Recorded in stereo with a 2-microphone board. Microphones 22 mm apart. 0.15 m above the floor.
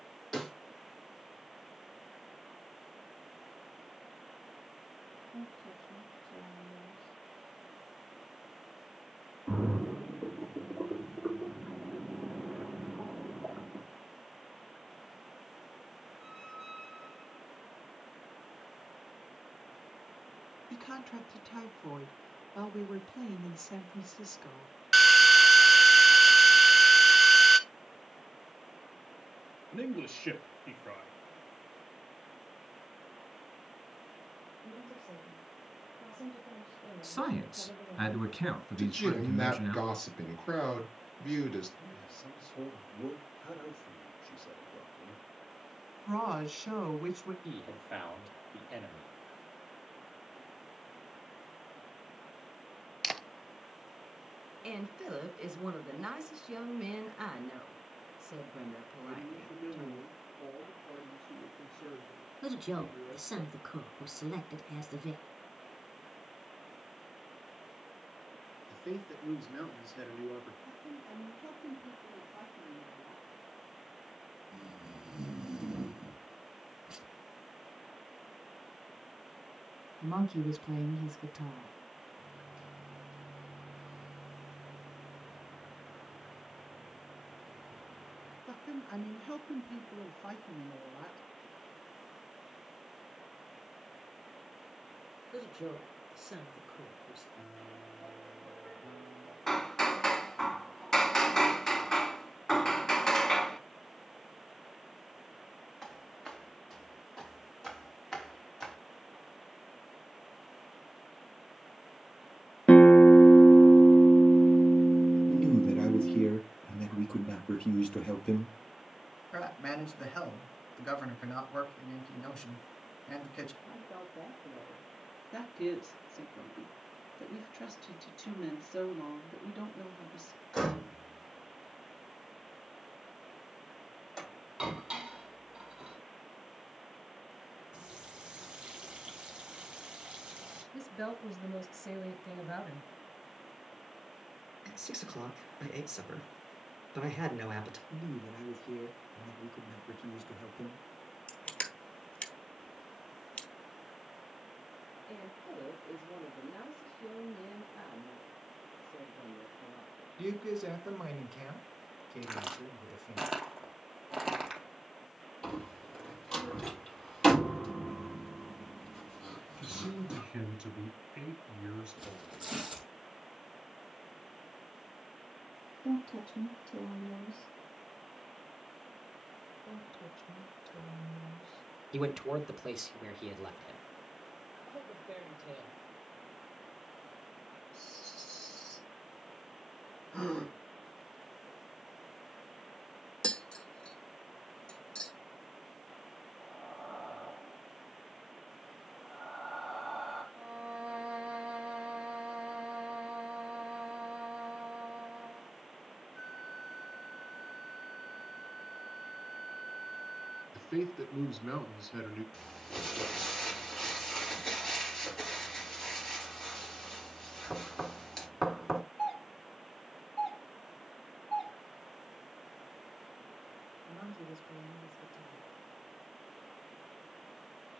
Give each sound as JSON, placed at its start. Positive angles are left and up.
{"t": 0.3, "sound": "a snare drum", "side_deg": 15, "distance_m": 6.5}
{"t": 5.3, "sound": "a woman speaking", "side_deg": 15, "distance_m": 5.5}
{"t": 9.5, "sound": "a splash", "side_deg": 5, "distance_m": 2.5}
{"t": 16.2, "sound": "a squeak", "side_deg": 35, "distance_m": 3.5}
{"t": 20.7, "sound": "a woman speaking", "side_deg": 15, "distance_m": 1.4}
{"t": 24.9, "sound": "a drill", "side_deg": -5, "distance_m": 0.6}
{"t": 29.7, "sound": "a man speaking", "side_deg": 20, "distance_m": 2.0}
{"t": 34.6, "sound": "a woman speaking", "side_deg": 25, "distance_m": 2.5}
{"t": 37.0, "sound": "a man speaking", "side_deg": 5, "distance_m": 1.5}
{"t": 38.8, "sound": "a man speaking", "side_deg": 25, "distance_m": 2.5}
{"t": 41.8, "sound": "a man speaking", "side_deg": 30, "distance_m": 6.0}
{"t": 46.1, "sound": "a woman speaking", "side_deg": -5, "distance_m": 1.0}
{"t": 47.4, "sound": "a man speaking", "side_deg": 0, "distance_m": 2.5}
{"t": 53.0, "sound": "a camera shutter", "side_deg": 10, "distance_m": 0.6}
{"t": 54.6, "sound": "a woman speaking", "side_deg": -30, "distance_m": 1.4}
{"t": 59.0, "sound": "a man speaking", "side_deg": 20, "distance_m": 3.0}
{"t": 62.4, "sound": "a woman speaking", "side_deg": -10, "distance_m": 1.2}
{"t": 68.7, "sound": "a man speaking", "side_deg": 5, "distance_m": 2.0}
{"t": 70.7, "sound": "a woman speaking", "side_deg": 15, "distance_m": 4.5}
{"t": 74.5, "sound": "tape being pulled", "side_deg": -30, "distance_m": 0.6}
{"t": 80.0, "sound": "a woman speaking", "side_deg": -20, "distance_m": 1.1}
{"t": 82.2, "sound": "a microwave", "side_deg": -30, "distance_m": 2.5}
{"t": 88.5, "sound": "a woman speaking", "side_deg": 15, "distance_m": 1.4}
{"t": 95.3, "sound": "a woman speaking", "side_deg": -15, "distance_m": 1.3}
{"t": 97.3, "sound": "a piano", "side_deg": 15, "distance_m": 6.0}
{"t": 99.5, "sound": "hammering", "side_deg": 20, "distance_m": 0.6}
{"t": 105.8, "sound": "footsteps", "side_deg": 15, "distance_m": 3.5}
{"t": 112.7, "sound": "a guitar", "side_deg": 55, "distance_m": 0.6}
{"t": 115.3, "sound": "a man speaking", "side_deg": 50, "distance_m": 3.0}
{"t": 119.3, "sound": "a man speaking", "side_deg": 30, "distance_m": 2.0}
{"t": 123.6, "sound": "a woman speaking", "side_deg": 5, "distance_m": 3.5}
{"t": 125.3, "sound": "a woman speaking", "side_deg": 10, "distance_m": 2.5}
{"t": 130.5, "sound": "a door slam", "side_deg": 15, "distance_m": 5.0}
{"t": 134.6, "sound": "dishes clattering", "side_deg": -30, "distance_m": 3.0}
{"t": 137.7, "sound": "a running tap", "side_deg": -45, "distance_m": 3.0}
{"t": 140.7, "sound": "a woman speaking", "side_deg": 15, "distance_m": 1.2}
{"t": 144.7, "sound": "a man speaking", "side_deg": -20, "distance_m": 2.5}
{"t": 147.9, "sound": "a man speaking", "side_deg": 10, "distance_m": 1.1}
{"t": 151.3, "sound": "crushing", "side_deg": 60, "distance_m": 1.0}
{"t": 155.1, "sound": "a woman speaking", "side_deg": 45, "distance_m": 5.0}
{"t": 160.2, "sound": "a man speaking", "side_deg": -10, "distance_m": 1.3}
{"t": 162.2, "sound": "a crack", "side_deg": -5, "distance_m": 2.5}
{"t": 165.4, "sound": "a door slam", "side_deg": 25, "distance_m": 3.5}
{"t": 169.6, "sound": "a man speaking", "side_deg": -35, "distance_m": 3.0}
{"t": 172.0, "sound": "tearing paper", "side_deg": -5, "distance_m": 2.5}
{"t": 175.8, "sound": "a woman speaking", "side_deg": 45, "distance_m": 3.5}
{"t": 179.7, "sound": "a woman speaking", "side_deg": 20, "distance_m": 1.2}
{"t": 181.9, "sound": "a man speaking", "side_deg": -10, "distance_m": 1.1}
{"t": 184.7, "sound": "a man speaking", "side_deg": -25, "distance_m": 3.0}
{"t": 187.7, "sound": "a rattle", "side_deg": 45, "distance_m": 6.0}
{"t": 190.1, "sound": "a gasp", "side_deg": 45, "distance_m": 3.5}
{"t": 193.2, "sound": "tapping", "side_deg": 45, "distance_m": 1.7}
{"t": 196.4, "sound": "breathing", "side_deg": 0, "distance_m": 2.5}
{"t": 200.3, "sound": "a violin", "side_deg": -65, "distance_m": 1.2}
{"t": 206.2, "sound": "a flute", "side_deg": 0, "distance_m": 1.8}
{"t": 210.5, "sound": "a man speaking", "side_deg": 0, "distance_m": 1.5}
{"t": 212.3, "sound": "crumpling", "side_deg": 20, "distance_m": 3.5}
{"t": 217.5, "sound": "knocking", "side_deg": 10, "distance_m": 1.4}
{"t": 219.0, "sound": "a doorbell", "side_deg": 35, "distance_m": 5.0}
{"t": 223.9, "sound": "a woman speaking", "side_deg": -10, "distance_m": 2.5}